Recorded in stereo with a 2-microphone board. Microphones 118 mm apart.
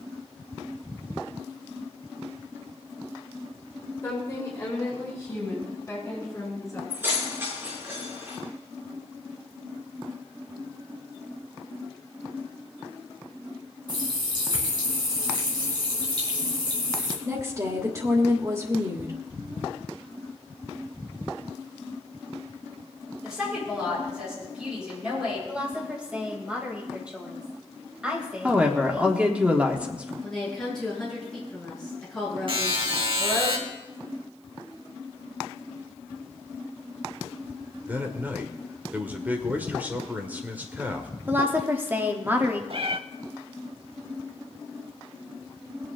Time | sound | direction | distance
4.0 | a woman speaking | 20° left (ahead or behind) | 6 m
6.9 | keys jangling | 20° right (ahead or behind) | 5 m
13.9 | a running tap | 40° right (ahead or behind) | 3.5 m
17.2 | a woman speaking | 30° right (ahead or behind) | 1.4 m
23.2 | a woman speaking | 5° right (ahead or behind) | 7 m
25.5 | a woman speaking | 10° right (ahead or behind) | 3.5 m
28.4 | a woman speaking | 10° right (ahead or behind) | 1.3 m
30.2 | a woman speaking | 5° left (ahead or behind) | 7 m
32.5 | a buzzer | 50° right (ahead or behind) | 3 m
37.9 | a man speaking | 15° right (ahead or behind) | 1.6 m
41.3 | a woman speaking | 20° right (ahead or behind) | 1.2 m
42.7 | a cat meowing | 55° right (ahead or behind) | 0.7 m